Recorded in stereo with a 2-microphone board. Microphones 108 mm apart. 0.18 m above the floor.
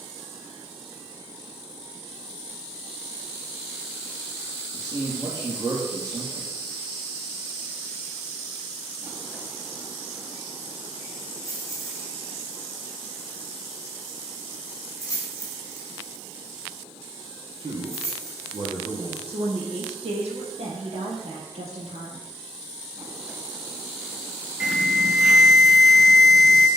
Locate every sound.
4.7 s a man speaking: 30° right (ahead or behind), 4 m
11.4 s keys jangling: 20° right (ahead or behind), 6.5 m
17.6 s a man speaking: 55° right (ahead or behind), 4.5 m
19.3 s a woman speaking: 60° right (ahead or behind), 6 m
20.6 s a woman speaking: 60° right (ahead or behind), 5.5 m
24.6 s an alarm: 10° right (ahead or behind), 3.5 m